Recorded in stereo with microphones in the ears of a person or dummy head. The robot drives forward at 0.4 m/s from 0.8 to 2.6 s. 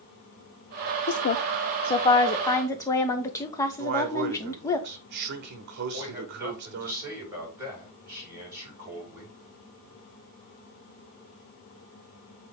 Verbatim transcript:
This book, so far as it finds its way among the two classes oh, above mentioned, will... Shrinking close oh, to the coats to say about that, she answered coldly.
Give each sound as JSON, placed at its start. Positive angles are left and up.
{"t": 1.1, "sound": "a woman speaking", "side_deg": 45, "distance_m": 0.5}
{"t": 3.8, "sound": "a man speaking", "side_deg": -50, "distance_m": 1.1}
{"t": 5.9, "sound": "a man speaking", "side_deg": -10, "distance_m": 5.5}